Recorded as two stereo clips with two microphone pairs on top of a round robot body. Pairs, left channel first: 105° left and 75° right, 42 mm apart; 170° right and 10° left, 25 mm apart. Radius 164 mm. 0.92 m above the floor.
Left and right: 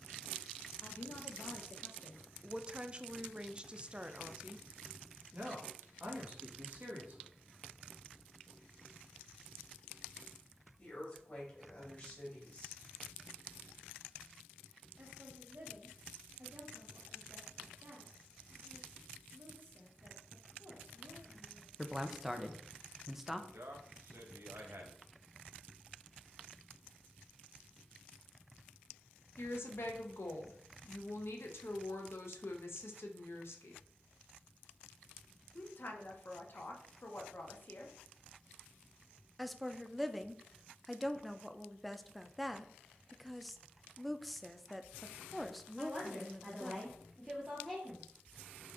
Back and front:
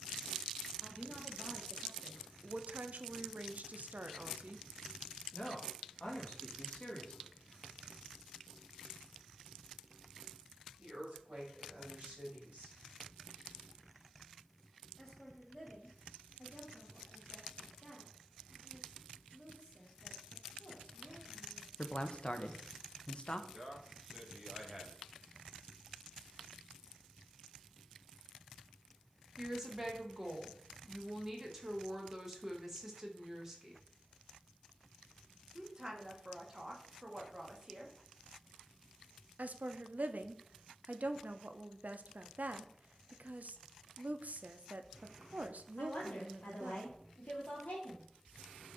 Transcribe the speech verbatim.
What time shall we arrange to start, Auntie? No, I am speaking seriously. The earthquake in other cities. As for the living, I don't know what we get with that. Luke said that of course, yeah. Mister Blount started and stopped. Yeah, said he, I had it. Here is a bag of gold. You will need it to reward those who have assisted in your escape. We've time enough for our talk, for what brought us here. As for her living, I don't know what will be best about that, because Luke says that, of course, I wondered, by the way, if it was all taken.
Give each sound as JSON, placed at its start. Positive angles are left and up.
{"t": 0.8, "sound": "a woman speaking", "azimuth_deg": 85, "distance_m": 0.6}
{"t": 2.4, "sound": "a woman speaking", "azimuth_deg": -5, "distance_m": 0.5}
{"t": 5.3, "sound": "a man speaking", "azimuth_deg": -120, "distance_m": 1.5}
{"t": 10.8, "sound": "a woman speaking", "azimuth_deg": 60, "distance_m": 2.0}
{"t": 15.0, "sound": "a woman speaking", "azimuth_deg": -110, "distance_m": 1.2}
{"t": 21.8, "sound": "a man speaking", "azimuth_deg": -155, "distance_m": 0.7}
{"t": 23.5, "sound": "a man speaking", "azimuth_deg": -65, "distance_m": 1.1}
{"t": 29.4, "sound": "a woman speaking", "azimuth_deg": 90, "distance_m": 0.9}
{"t": 35.5, "sound": "a woman speaking", "azimuth_deg": 75, "distance_m": 1.1}
{"t": 39.4, "sound": "a woman speaking", "azimuth_deg": 20, "distance_m": 0.5}
{"t": 45.8, "sound": "a woman speaking", "azimuth_deg": -155, "distance_m": 1.2}